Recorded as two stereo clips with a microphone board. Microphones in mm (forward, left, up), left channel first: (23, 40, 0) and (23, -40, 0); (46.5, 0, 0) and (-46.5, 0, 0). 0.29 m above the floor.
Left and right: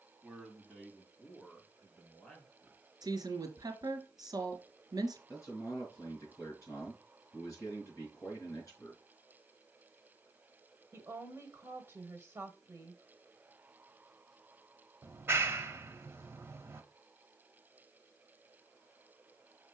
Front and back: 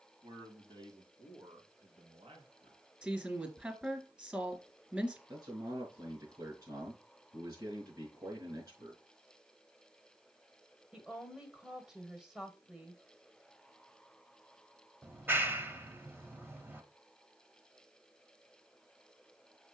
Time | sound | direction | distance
0.2 | a man speaking | 170° right | 1.9 m
3.0 | a woman speaking | 105° right | 1.8 m
5.3 | a man speaking | 140° left | 4.5 m
10.9 | a woman speaking | 105° right | 1.4 m
15.0 | a clap | 130° right | 0.8 m